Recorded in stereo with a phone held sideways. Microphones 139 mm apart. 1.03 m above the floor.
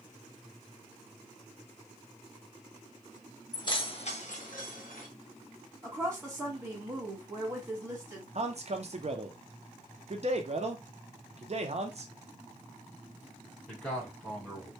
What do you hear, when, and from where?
3.5 s keys jangling: 25° left (ahead or behind), 0.6 m; by 5.1 s 80° left, 0.7 m
5.8 s a woman speaking: 20° right (ahead or behind), 1.2 m
8.3 s a man speaking: 50° right (ahead or behind), 0.5 m
13.7 s a man speaking: 5° left (ahead or behind), 1.4 m